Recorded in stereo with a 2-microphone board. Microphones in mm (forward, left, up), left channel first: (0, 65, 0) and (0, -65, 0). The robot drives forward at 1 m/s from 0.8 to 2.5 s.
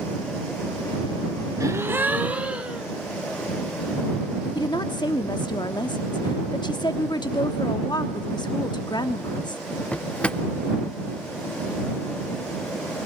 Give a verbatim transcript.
He did not say we must do our lessons, but she said we were to go for a walk with Miss Wool to Grandmamma's.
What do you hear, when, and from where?
1.6 s a gasp: 25° right (ahead or behind), 0.6 m; by 2.9 s 10° right (ahead or behind), 1.5 m
4.5 s a woman speaking: 35° left (ahead or behind), 1.0 m
9.9 s a drawer: 10° left (ahead or behind), 0.5 m